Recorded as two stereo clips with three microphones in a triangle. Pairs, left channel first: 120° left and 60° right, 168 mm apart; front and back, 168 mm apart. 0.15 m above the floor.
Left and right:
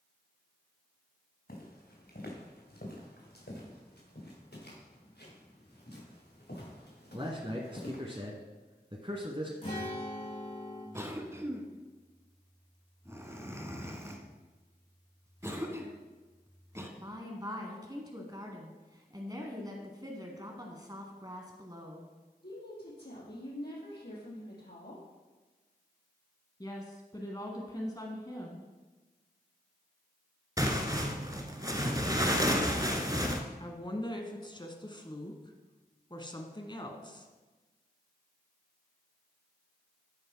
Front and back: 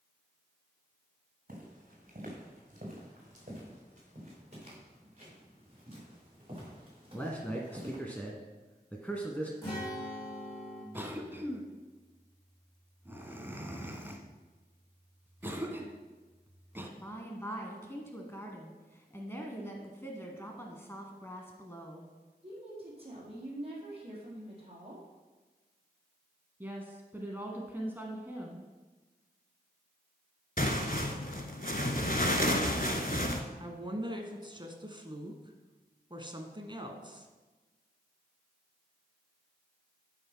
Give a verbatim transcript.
Last night, the speaker said, the curse of this... By and by, he came to a garden, and there he let the fiddler drop on the soft grass below. Do you mean to tell me you never hear from him at all? Yes, but it all depends on him. I wonder if it's just a fluke or something else.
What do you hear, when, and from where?
1.5 s footsteps: 140° left, 4.5 m; by 8.0 s 120° left, 7 m
7.1 s a man speaking: 75° right, 1.2 m
9.6 s a guitar: 75° left, 4.5 m
10.9 s a cough: 115° right, 1.3 m
17.0 s a woman speaking: 50° right, 1.6 m
22.4 s a woman speaking: 125° left, 5 m
26.6 s a woman speaking: 120° left, 1.1 m
30.6 s tearing paper: 5° left, 1.1 m
33.6 s a woman speaking: 150° left, 1.3 m